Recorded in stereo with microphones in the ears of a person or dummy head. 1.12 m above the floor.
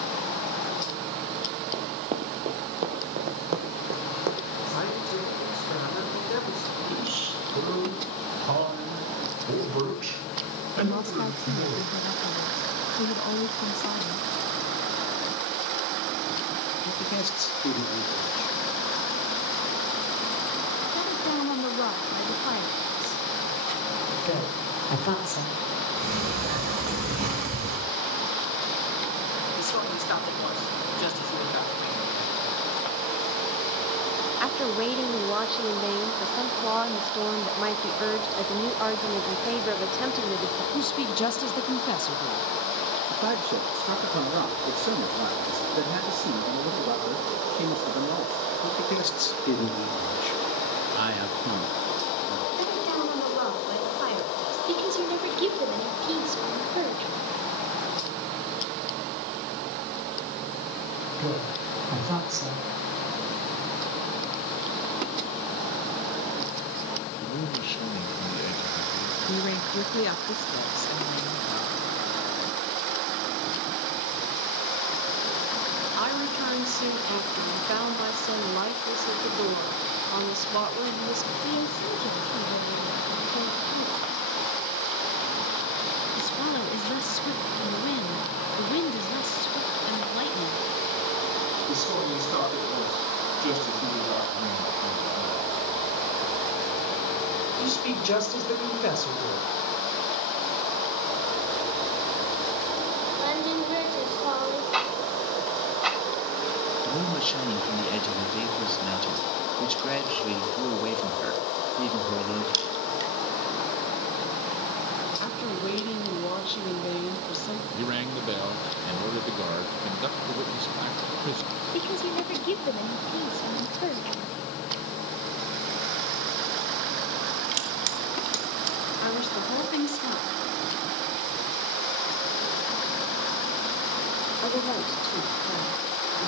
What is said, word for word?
And whilst I'd seen it with her record, he had always been silent. What the guests didn't eat much. Set it down on the rug by the fireplace. Good. I thought so. The smoking stopped at once, just as you were about to leave. After waiting and watching in vain for some flaw in the storm that might be urged as a new argument in favor of attempting the defense. You speak just as the confessor did. The flagship stopped upon a rock with so much violence that it had to sink, and a little while she must have been lost. But the guests didn't eat much. I have come. Set it down on the rug by the fireplace. Because you never give them any peace or encouragement. Good. I thought so. The moon was shining from the edge of the hazel. We ran quickly up the steps and rang the bell. I returned soon after and found my son lifeless at the door, on the spot where he was. We incentive Theodore Martin to repent. The swallow is less swift than the wind. The wind is less swift than the lightning. The storming stopped at once, just as you were about to ring the final bell. You speak just as the confessor did. London Bridge is falling. The moon was shining from the edge of a vaporous mountain, which gradually drew away from her, leaving her alone. After waiting and watching in vain for some... He rang the bell and ordered the guard to conduct the witness back to prison. Because you never give them any peace or encouragement. I wish the whole thing stopped. I will write, too, that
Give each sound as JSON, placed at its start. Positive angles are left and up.
{"t": 1.7, "sound": "running footsteps", "side_deg": -25, "distance_m": 1.7}
{"t": 4.7, "sound": "a man speaking", "side_deg": 85, "distance_m": 4.0}
{"t": 6.8, "sound": "a man speaking", "side_deg": -70, "distance_m": 6.5}
{"t": 10.8, "sound": "a woman speaking", "side_deg": 85, "distance_m": 1.0}
{"t": 16.9, "sound": "a man speaking", "side_deg": 55, "distance_m": 2.0}
{"t": 20.9, "sound": "a woman speaking", "side_deg": 65, "distance_m": 1.9}
{"t": 24.2, "sound": "a woman speaking", "side_deg": 50, "distance_m": 4.0}
{"t": 26.0, "sound": "a sliding door", "side_deg": -45, "distance_m": 3.0}
{"t": 29.6, "sound": "a man speaking", "side_deg": 75, "distance_m": 4.0}
{"t": 34.4, "sound": "a woman speaking", "side_deg": -5, "distance_m": 0.6}
{"t": 40.7, "sound": "a woman speaking", "side_deg": 25, "distance_m": 1.1}
{"t": 43.1, "sound": "a man speaking", "side_deg": -65, "distance_m": 1.6}
{"t": 48.6, "sound": "a man speaking", "side_deg": 60, "distance_m": 2.5}
{"t": 51.0, "sound": "a man speaking", "side_deg": -45, "distance_m": 1.0}
{"t": 52.6, "sound": "a woman speaking", "side_deg": 85, "distance_m": 6.0}
{"t": 54.7, "sound": "a woman speaking", "side_deg": -35, "distance_m": 4.0}
{"t": 61.2, "sound": "a woman speaking", "side_deg": -20, "distance_m": 7.5}
{"t": 67.2, "sound": "a man speaking", "side_deg": 60, "distance_m": 1.7}
{"t": 69.3, "sound": "a woman speaking", "side_deg": 65, "distance_m": 1.0}
{"t": 76.0, "sound": "a woman speaking", "side_deg": -80, "distance_m": 2.0}
{"t": 81.4, "sound": "a woman speaking", "side_deg": 75, "distance_m": 1.8}
{"t": 86.2, "sound": "a woman speaking", "side_deg": 65, "distance_m": 0.7}
{"t": 91.7, "sound": "a man speaking", "side_deg": -60, "distance_m": 8.0}
{"t": 97.6, "sound": "a woman speaking", "side_deg": 45, "distance_m": 5.0}
{"t": 103.2, "sound": "singing", "side_deg": -30, "distance_m": 3.0}
{"t": 104.7, "sound": "ticking", "side_deg": 0, "distance_m": 4.0}
{"t": 106.8, "sound": "a man speaking", "side_deg": 5, "distance_m": 1.7}
{"t": 112.5, "sound": "a crack", "side_deg": -25, "distance_m": 3.5}
{"t": 115.2, "sound": "a woman speaking", "side_deg": 30, "distance_m": 2.0}
{"t": 117.7, "sound": "a man speaking", "side_deg": -30, "distance_m": 0.8}
{"t": 121.7, "sound": "a woman speaking", "side_deg": 45, "distance_m": 1.0}
{"t": 127.5, "sound": "crushing", "side_deg": -50, "distance_m": 3.5}
{"t": 129.0, "sound": "a woman speaking", "side_deg": 65, "distance_m": 3.0}
{"t": 134.4, "sound": "a woman speaking", "side_deg": 25, "distance_m": 4.0}